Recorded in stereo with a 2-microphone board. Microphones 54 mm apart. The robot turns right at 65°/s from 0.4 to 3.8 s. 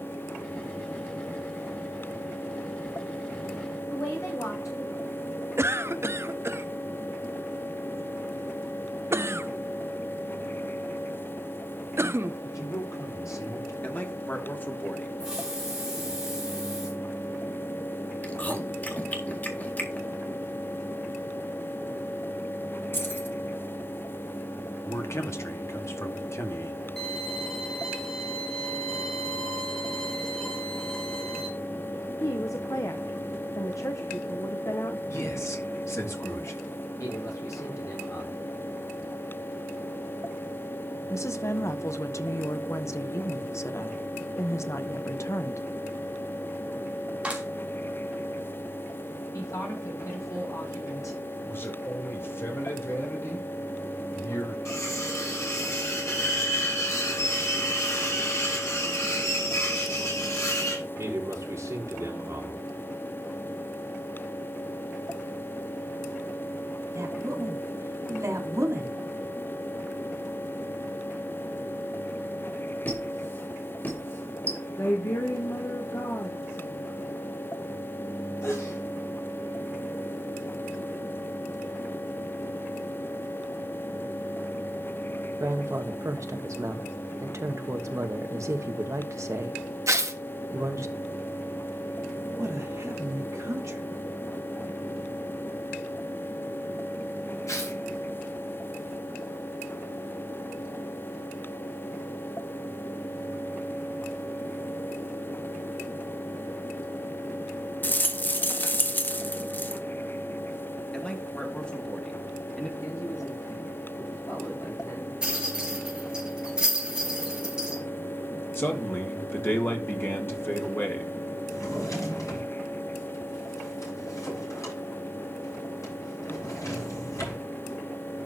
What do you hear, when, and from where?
3.9 s a woman speaking: 90° left, 7 m
5.6 s a cough: 55° right (ahead or behind), 0.6 m
12.4 s a man speaking: 80° left, 3.5 m
13.8 s a man speaking: 35° left (ahead or behind), 1.8 m
15.2 s a hiss: 10° right (ahead or behind), 4.5 m
18.2 s chewing: 35° left (ahead or behind), 1.8 m
22.9 s keys jangling: 40° left (ahead or behind), 1.5 m
24.9 s a man speaking: 60° left (ahead or behind), 1.5 m
27.0 s a violin: 5° left (ahead or behind), 4.5 m
32.2 s a woman speaking: 80° left, 0.7 m
35.1 s a man speaking: 65° left (ahead or behind), 2 m
37.0 s a man speaking: 90° left, 4 m
41.1 s a woman speaking: 65° left (ahead or behind), 0.8 m
47.2 s a clap: 25° right (ahead or behind), 3 m
49.3 s a woman speaking: 85° left, 6 m
51.5 s a man speaking: 50° left (ahead or behind), 3 m
54.6 s cutlery clinking: 70° left (ahead or behind), 5.5 m
61.0 s a man speaking: 65° right (ahead or behind), 4 m
67.0 s a woman speaking: 85° right, 3 m
72.8 s a squeak: 45° left (ahead or behind), 4 m
74.8 s a woman speaking: 70° left (ahead or behind), 1.6 m
78.4 s a sneeze: 65° left (ahead or behind), 6 m
85.4 s a woman speaking: 70° right (ahead or behind), 1.2 m
89.9 s tearing paper: 70° right (ahead or behind), 1.1 m
92.3 s a woman speaking: 75° right (ahead or behind), 1.1 m
97.5 s tearing paper: 80° left, 3 m
107.8 s a rattle: 35° left (ahead or behind), 0.8 m
110.9 s a man speaking: 20° left (ahead or behind), 2 m
112.8 s a man speaking: 85° left, 7.5 m
115.2 s a rattle: 15° right (ahead or behind), 4.5 m
118.5 s a man speaking: 45° left (ahead or behind), 1.7 m
121.5 s a drawer: 85° left, 7 m